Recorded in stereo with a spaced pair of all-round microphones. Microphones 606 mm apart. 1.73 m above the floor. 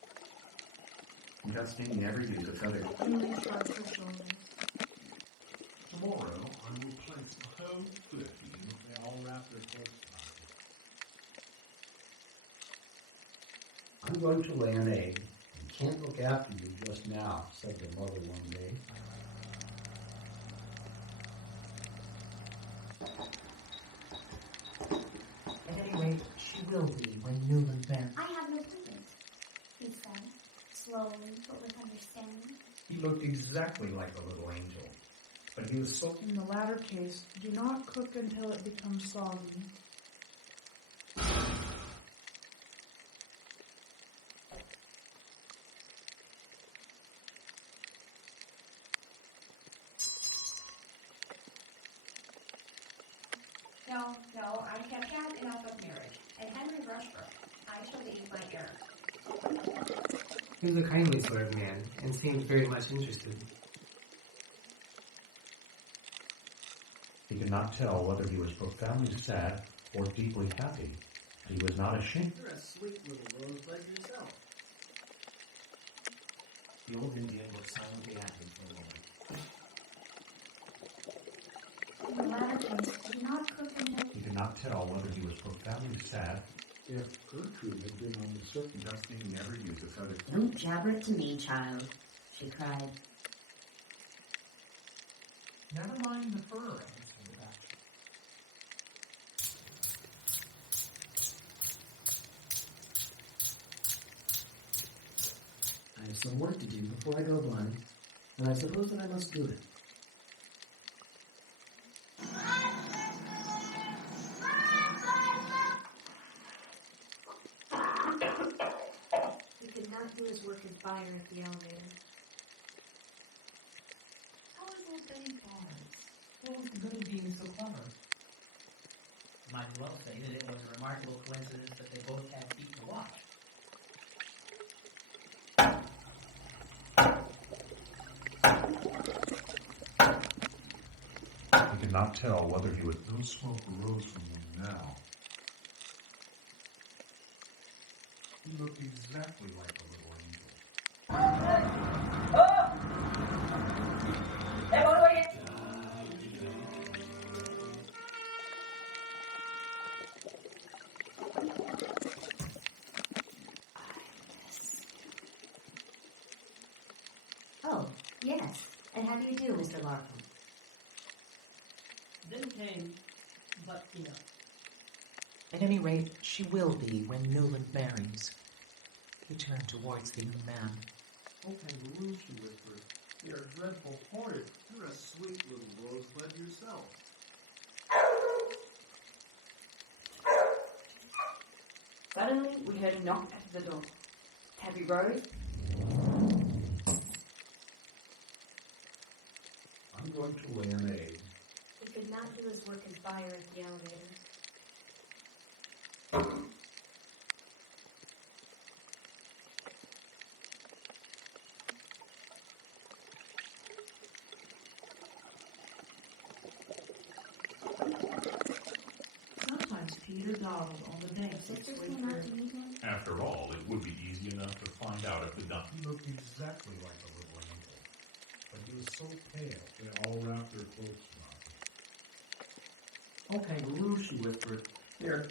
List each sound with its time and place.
1.4 s a man speaking: 30° left (ahead or behind), 0.7 m
3.0 s a woman speaking: 35° left (ahead or behind), 0.6 m
5.9 s a man speaking: 30° left (ahead or behind), 1.3 m
8.8 s a man speaking: 20° left (ahead or behind), 0.8 m
14.0 s a man speaking: 25° left (ahead or behind), 1.2 m
18.9 s a microwave: 55° left (ahead or behind), 1.1 m
23.0 s keys jangling: 30° right (ahead or behind), 0.7 m
25.7 s a woman speaking: 75° left (ahead or behind), 1.7 m
28.2 s a woman speaking: 70° left (ahead or behind), 1.6 m
32.9 s a man speaking: 80° left, 1.2 m
36.2 s a woman speaking: 80° left, 0.6 m
41.2 s an explosion: 5° right (ahead or behind), 1.0 m
44.5 s a whoosh: 50° left (ahead or behind), 0.9 m
50.0 s a bell: 15° right (ahead or behind), 1.3 m
53.9 s a woman speaking: 75° left (ahead or behind), 1.7 m
60.6 s a man speaking: 35° right (ahead or behind), 0.8 m
67.3 s a man speaking: 75° left (ahead or behind), 0.6 m
72.3 s a man speaking: 20° left (ahead or behind), 1.1 m
76.9 s a man speaking: 45° left (ahead or behind), 1.3 m
79.3 s a snare drum: 60° left (ahead or behind), 0.8 m
82.1 s a woman speaking: 45° left (ahead or behind), 0.8 m
84.1 s a man speaking: 45° right (ahead or behind), 0.8 m
86.9 s a man speaking: 10° left (ahead or behind), 0.6 m
88.7 s a man speaking: 5° right (ahead or behind), 0.9 m
90.2 s a woman speaking: 45° left (ahead or behind), 1.0 m
95.7 s a woman speaking: 75° left (ahead or behind), 1.8 m
99.4 s dripping: 30° left (ahead or behind), 1.7 m
106.0 s a man speaking: 25° left (ahead or behind), 0.8 m
112.2 s a shout: 45° left (ahead or behind), 1.5 m
115.8 s a cough: 70° left (ahead or behind), 1.5 m
119.6 s a woman speaking: 30° right (ahead or behind), 0.6 m
124.5 s a woman speaking: 65° left (ahead or behind), 1.4 m
126.4 s a woman speaking: 65° left (ahead or behind), 1.5 m
129.5 s a man speaking: 50° left (ahead or behind), 0.8 m
135.6 s hammering: 55° left (ahead or behind), 0.7 m
141.7 s a man speaking: 85° right, 0.6 m
143.0 s a man speaking: 55° left (ahead or behind), 1.5 m
148.4 s a man speaking: 50° left (ahead or behind), 1.2 m
151.1 s a shout: 75° left (ahead or behind), 1.5 m
155.3 s singing: 45° left (ahead or behind), 1.2 m
157.9 s a trumpet: 80° left, 1.7 m
162.2 s a crack: 10° right (ahead or behind), 0.7 m
163.8 s whispering: 30° right (ahead or behind), 0.6 m
167.6 s a woman speaking: 75° left (ahead or behind), 1.0 m
172.2 s a man speaking: 20° left (ahead or behind), 1.3 m
175.5 s a woman speaking: 75° right (ahead or behind), 0.5 m
181.4 s a man speaking: 25° left (ahead or behind), 0.9 m
184.7 s a man speaking: 30° right (ahead or behind), 0.6 m
187.9 s a dog barking: 55° left (ahead or behind), 1.9 m
192.1 s a woman speaking: 60° left (ahead or behind), 1.0 m
195.3 s a whoosh: 45° left (ahead or behind), 1.5 m
196.9 s a dropped coin: 25° right (ahead or behind), 1.1 m
199.9 s a man speaking: 45° left (ahead or behind), 1.5 m
201.8 s a woman speaking: 80° left, 1.6 m
206.1 s dishes clattering: 40° left (ahead or behind), 1.4 m
219.4 s a woman speaking: 35° left (ahead or behind), 0.9 m
221.3 s a woman speaking: 5° left (ahead or behind), 0.6 m
222.8 s a man speaking: 55° left (ahead or behind), 0.8 m
225.7 s a man speaking: 75° left (ahead or behind), 1.6 m
229.8 s a man speaking: 20° left (ahead or behind), 1.2 m
233.3 s a man speaking: 40° left (ahead or behind), 1.6 m